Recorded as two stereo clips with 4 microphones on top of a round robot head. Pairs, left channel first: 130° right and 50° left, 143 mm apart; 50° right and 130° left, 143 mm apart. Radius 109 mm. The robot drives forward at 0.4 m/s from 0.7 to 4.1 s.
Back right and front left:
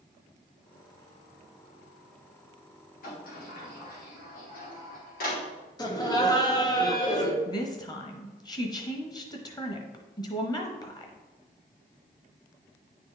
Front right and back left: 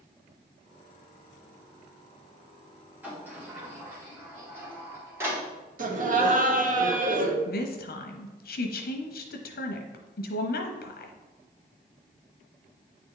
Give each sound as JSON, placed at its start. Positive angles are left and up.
{"t": 3.0, "sound": "a sliding door", "azimuth_deg": -150, "distance_m": 2.0}
{"t": 5.8, "sound": "laughter", "azimuth_deg": 165, "distance_m": 1.2}
{"t": 7.5, "sound": "a woman speaking", "azimuth_deg": -70, "distance_m": 1.0}